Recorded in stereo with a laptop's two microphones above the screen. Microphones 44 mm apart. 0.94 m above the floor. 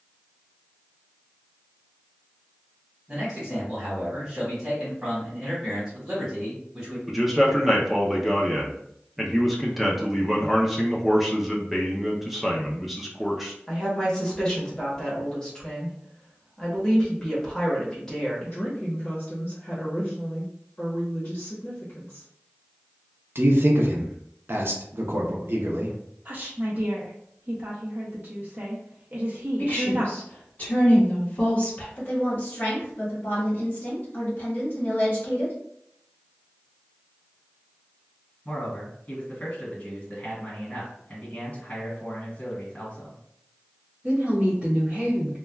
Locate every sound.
3.1 s a man speaking: 20° right (ahead or behind), 1.2 m
7.1 s a man speaking: 5° right (ahead or behind), 0.5 m
13.7 s a woman speaking: 10° left (ahead or behind), 0.9 m
18.4 s a woman speaking: 40° left (ahead or behind), 1.0 m
23.4 s a man speaking: 65° right (ahead or behind), 0.6 m
26.2 s a woman speaking: 40° right (ahead or behind), 0.5 m
29.6 s a woman speaking: 45° left (ahead or behind), 1.2 m
32.0 s a woman speaking: 50° left (ahead or behind), 1.1 m
38.5 s a man speaking: 35° left (ahead or behind), 1.5 m
44.0 s a woman speaking: 30° right (ahead or behind), 1.4 m